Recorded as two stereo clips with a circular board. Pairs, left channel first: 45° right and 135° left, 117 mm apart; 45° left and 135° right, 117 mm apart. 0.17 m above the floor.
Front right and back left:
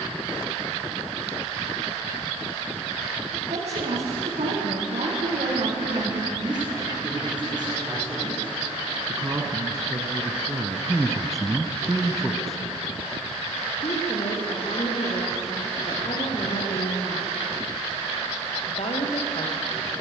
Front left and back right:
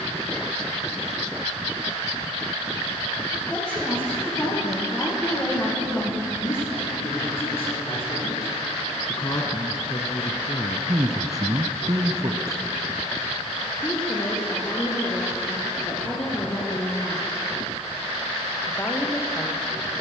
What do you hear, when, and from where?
3.5 s a woman speaking: 125° left, 8 m
6.4 s a woman speaking: 80° left, 7 m
9.1 s a woman speaking: 80° left, 1.8 m
10.9 s a man speaking: 130° right, 1.3 m
13.8 s a woman speaking: 20° right, 4.5 m
18.7 s a woman speaking: 25° right, 4.5 m